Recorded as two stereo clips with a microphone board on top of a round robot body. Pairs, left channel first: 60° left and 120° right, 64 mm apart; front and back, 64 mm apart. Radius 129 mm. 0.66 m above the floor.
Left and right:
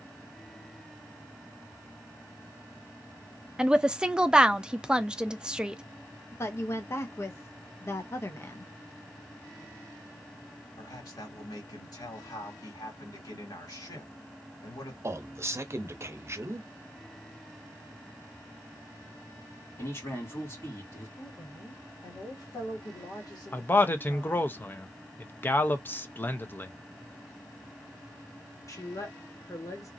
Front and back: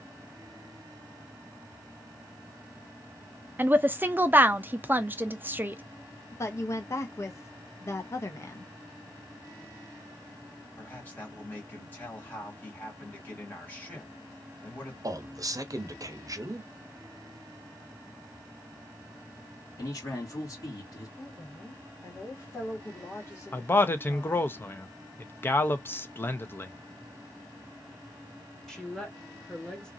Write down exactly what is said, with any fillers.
And with a single bound, he plunged into the street. But you went back with that other man. Perhaps that will make him tell how he happened to get in our ship. And what if... On the second occasion... Anish ran full speed to his... An old fellow who lodges in... I bought it in Grosvenor. It gallops splendidly. She let her legs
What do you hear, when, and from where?
3.6 s a woman speaking: 175° left, 0.6 m
6.3 s a woman speaking: 25° left, 0.8 m
10.8 s a man speaking: 60° left, 2.0 m
15.0 s a man speaking: 165° right, 0.8 m
19.8 s a man speaking: 20° left, 2 m
21.2 s a woman speaking: 45° left, 1.7 m
23.5 s a man speaking: 25° left, 0.7 m
28.7 s a woman speaking: 80° left, 1.4 m